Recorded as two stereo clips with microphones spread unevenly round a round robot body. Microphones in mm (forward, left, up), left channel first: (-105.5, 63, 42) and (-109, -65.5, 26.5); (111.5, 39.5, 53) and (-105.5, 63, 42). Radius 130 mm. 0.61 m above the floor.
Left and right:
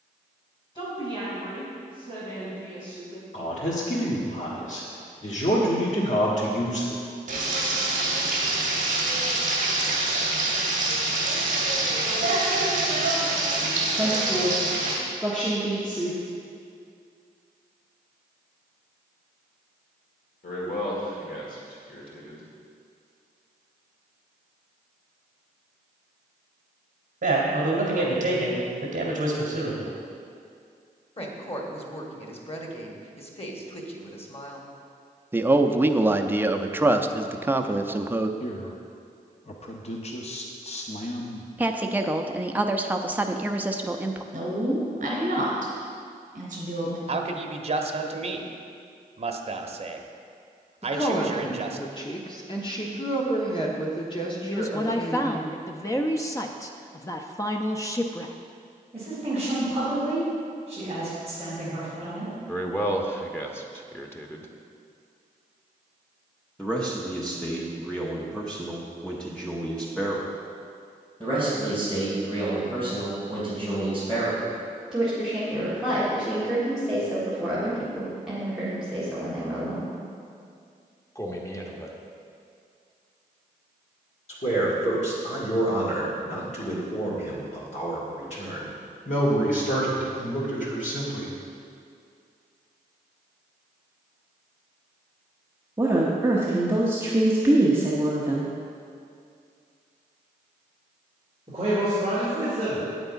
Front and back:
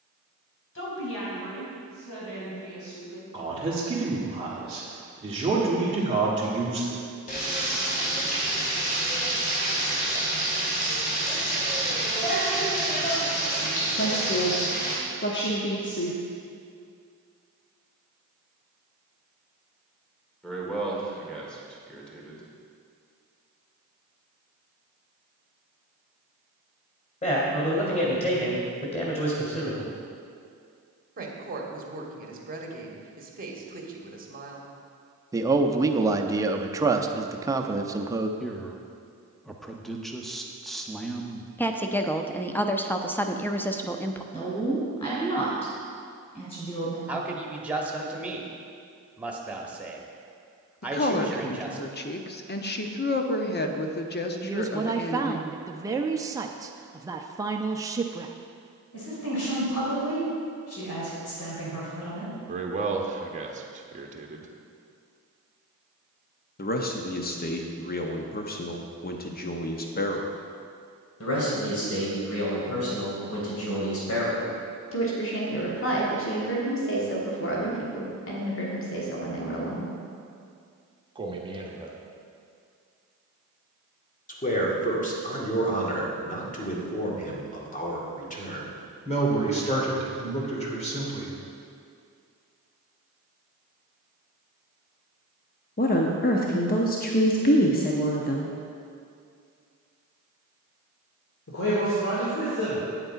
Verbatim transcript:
Don't be angry, said Envious. God has given you eyes. It is your duty to God to use them. Henceforth, brushing Bitsu. Very well, he gasped, irritated. Beth, although nothing had been taken, the damage was considerable. Frank Corton was working at his bread again, his face twitching with a smile. The old legal idea of a trust is the confidence imposed. Here, a prodigious slam. Patsy giggled, and the others felt a sudden irresistible impulse. No, I do not, answered the old man. How can you be just unto me? Must thou say? The color came to her cheeks, and she threw up her head with a gesture. Here's what I found at the very site of that final shipwreck. Is this being shown publicly? She asked, stamping her foot on it. Very well, he gasped, irritated. The rest of the estate, real and personal, went to Julius Barrow. The rest of the estate, real and personal, went to Julius Barrow. To which Cruciatia replied that she had heard him say so before other people, and had heard him say so when they were alone. Come mierda. Swear first on your honor not to inform him of our return. Melbury started and looked at her simply. What on earth can those trees be? Said one of them. The Quabos arrived with them,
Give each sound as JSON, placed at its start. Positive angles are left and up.
{"t": 0.8, "sound": "a woman speaking", "azimuth_deg": 20, "distance_m": 4.0}
{"t": 3.3, "sound": "a man speaking", "azimuth_deg": 110, "distance_m": 1.5}
{"t": 7.3, "sound": "frying", "azimuth_deg": -65, "distance_m": 2.5}
{"t": 13.9, "sound": "a woman speaking", "azimuth_deg": -5, "distance_m": 1.1}
{"t": 20.4, "sound": "a man speaking", "azimuth_deg": 80, "distance_m": 1.9}
{"t": 27.2, "sound": "a man speaking", "azimuth_deg": -70, "distance_m": 2.0}
{"t": 31.2, "sound": "a woman speaking", "azimuth_deg": 130, "distance_m": 1.9}
{"t": 35.3, "sound": "a man speaking", "azimuth_deg": -130, "distance_m": 0.6}
{"t": 38.4, "sound": "a man speaking", "azimuth_deg": 85, "distance_m": 0.8}
{"t": 41.6, "sound": "a woman speaking", "azimuth_deg": -80, "distance_m": 0.5}
{"t": 44.3, "sound": "a woman speaking", "azimuth_deg": -75, "distance_m": 3.5}
{"t": 47.1, "sound": "a man speaking", "azimuth_deg": -105, "distance_m": 1.0}
{"t": 50.8, "sound": "a woman speaking", "azimuth_deg": 30, "distance_m": 0.9}
{"t": 54.4, "sound": "a woman speaking", "azimuth_deg": 135, "distance_m": 0.6}
{"t": 58.9, "sound": "a woman speaking", "azimuth_deg": -15, "distance_m": 3.5}
{"t": 62.5, "sound": "a man speaking", "azimuth_deg": 160, "distance_m": 1.0}
{"t": 66.6, "sound": "a man speaking", "azimuth_deg": 0, "distance_m": 0.8}
{"t": 71.2, "sound": "a man speaking", "azimuth_deg": 5, "distance_m": 3.0}
{"t": 74.9, "sound": "a woman speaking", "azimuth_deg": -10, "distance_m": 1.6}
{"t": 81.2, "sound": "a man speaking", "azimuth_deg": 145, "distance_m": 1.2}
{"t": 84.3, "sound": "a man speaking", "azimuth_deg": 45, "distance_m": 2.0}
{"t": 89.0, "sound": "a man speaking", "azimuth_deg": 55, "distance_m": 2.5}
{"t": 95.8, "sound": "a woman speaking", "azimuth_deg": -35, "distance_m": 0.7}
{"t": 101.5, "sound": "a man speaking", "azimuth_deg": -25, "distance_m": 2.0}